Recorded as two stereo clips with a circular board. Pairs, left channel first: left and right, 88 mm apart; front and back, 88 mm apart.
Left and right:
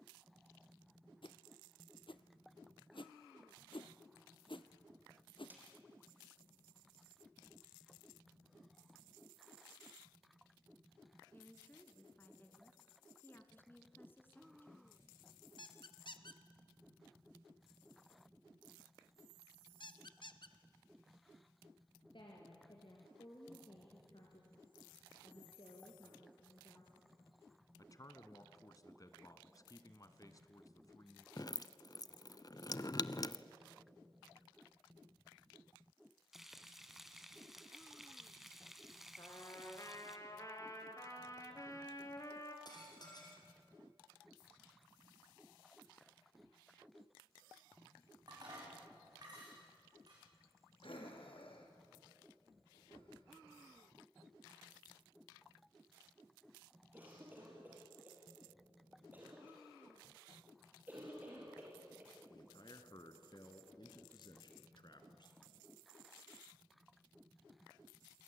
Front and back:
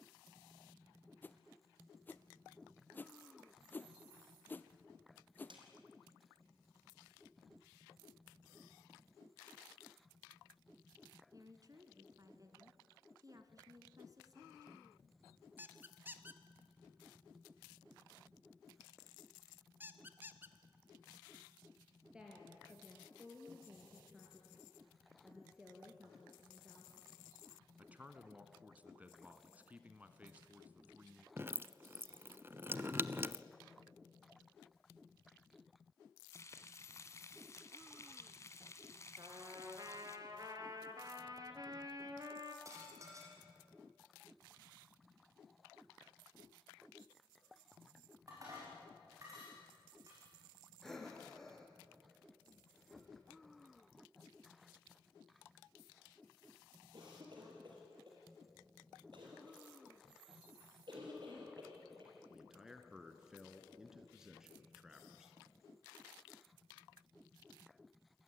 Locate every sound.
1.2 s a whoosh: 70° left, 1.0 m
5.5 s a snare drum: 160° right, 4 m
11.3 s a woman speaking: 150° left, 1.9 m
15.6 s a squeak: 115° left, 1.0 m
22.1 s a woman speaking: 100° left, 3 m
27.8 s a man speaking: 115° left, 1.5 m
31.4 s dripping: 125° left, 0.5 m
36.3 s frying: 5° right, 1.5 m
39.2 s a trumpet: 140° left, 2.5 m
42.6 s dishes clattering: 130° left, 5 m
48.3 s dishes clattering: 130° right, 8.5 m
50.8 s breathing: 85° left, 3 m
56.9 s a cough: 160° right, 4.5 m
62.3 s a man speaking: 100° left, 2.5 m